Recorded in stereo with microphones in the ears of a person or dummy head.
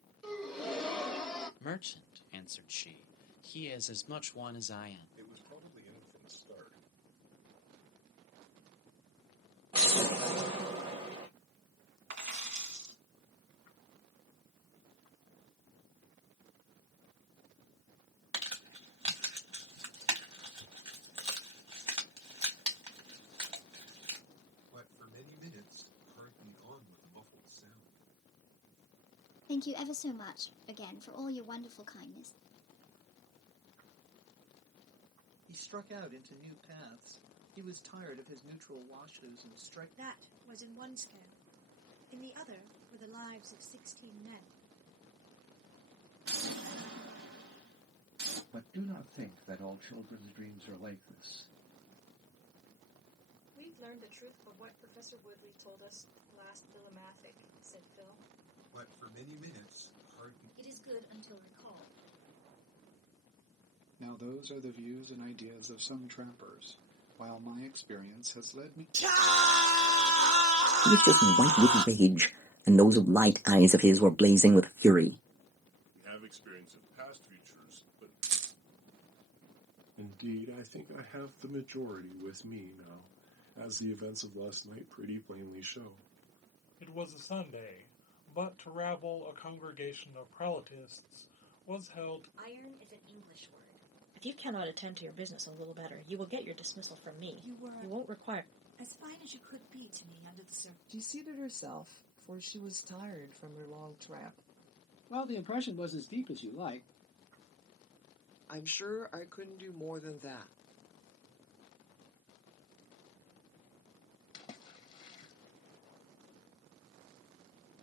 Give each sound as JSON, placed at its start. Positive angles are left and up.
{"t": 0.2, "sound": "a gasp", "side_deg": -5, "distance_m": 1.5}
{"t": 1.6, "sound": "a man speaking", "side_deg": 55, "distance_m": 0.6}
{"t": 5.2, "sound": "a man speaking", "side_deg": -80, "distance_m": 3.0}
{"t": 9.7, "sound": "an explosion", "side_deg": -25, "distance_m": 1.4}
{"t": 12.1, "sound": "a dropped coin", "side_deg": -65, "distance_m": 2.5}
{"t": 18.3, "sound": "crumpling", "side_deg": -35, "distance_m": 1.7}
{"t": 24.7, "sound": "a man speaking", "side_deg": -85, "distance_m": 2.5}
{"t": 29.5, "sound": "a woman speaking", "side_deg": 20, "distance_m": 0.5}
{"t": 35.5, "sound": "a man speaking", "side_deg": -55, "distance_m": 0.9}
{"t": 40.0, "sound": "a woman speaking", "side_deg": -50, "distance_m": 1.4}
{"t": 46.2, "sound": "an explosion", "side_deg": -65, "distance_m": 2.5}
{"t": 48.5, "sound": "a man speaking", "side_deg": -35, "distance_m": 1.6}
{"t": 53.5, "sound": "a woman speaking", "side_deg": -20, "distance_m": 1.7}
{"t": 58.7, "sound": "a man speaking", "side_deg": -80, "distance_m": 2.5}
{"t": 60.6, "sound": "a woman speaking", "side_deg": -85, "distance_m": 2.5}
{"t": 64.0, "sound": "a man speaking", "side_deg": -35, "distance_m": 1.2}
{"t": 68.9, "sound": "a scream", "side_deg": -45, "distance_m": 1.3}
{"t": 70.8, "sound": "a man speaking", "side_deg": -10, "distance_m": 0.6}
{"t": 76.0, "sound": "a man speaking", "side_deg": -75, "distance_m": 1.4}
{"t": 78.2, "sound": "a rattle", "side_deg": -70, "distance_m": 1.2}
{"t": 80.0, "sound": "a man speaking", "side_deg": -75, "distance_m": 1.5}
{"t": 86.8, "sound": "a man speaking", "side_deg": 45, "distance_m": 1.0}
{"t": 92.4, "sound": "a woman speaking", "side_deg": -60, "distance_m": 2.5}
{"t": 94.2, "sound": "a woman speaking", "side_deg": -35, "distance_m": 0.8}
{"t": 97.4, "sound": "a woman speaking", "side_deg": -65, "distance_m": 1.7}
{"t": 100.9, "sound": "a woman speaking", "side_deg": -20, "distance_m": 0.7}
{"t": 105.1, "sound": "a man speaking", "side_deg": 35, "distance_m": 0.7}
{"t": 108.5, "sound": "a woman speaking", "side_deg": 5, "distance_m": 0.7}
{"t": 114.3, "sound": "a splash", "side_deg": 20, "distance_m": 0.9}